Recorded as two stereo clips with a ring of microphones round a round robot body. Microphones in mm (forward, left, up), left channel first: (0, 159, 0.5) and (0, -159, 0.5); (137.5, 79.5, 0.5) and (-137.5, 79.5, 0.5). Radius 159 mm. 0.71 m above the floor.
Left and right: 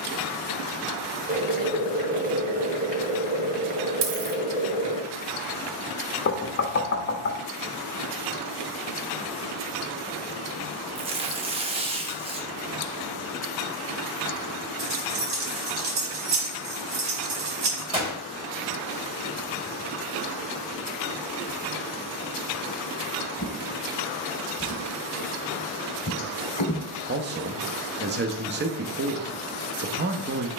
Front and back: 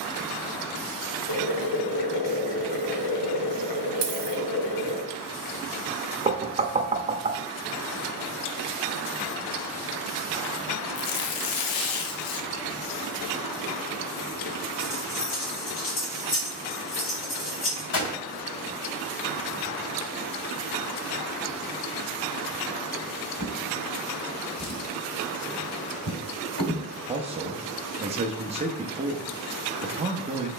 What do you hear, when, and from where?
1.3 s boiling: 25° right, 0.9 m
4.0 s a dropped coin: 135° right, 0.7 m
6.2 s knocking: 120° left, 0.7 m
10.9 s tearing paper: 15° right, 0.5 m
14.8 s keys jangling: 50° right, 1.4 m
17.9 s a gunshot: 20° right, 2.5 m
23.4 s a drawer: 30° left, 1.6 m
27.1 s a man speaking: 125° right, 0.5 m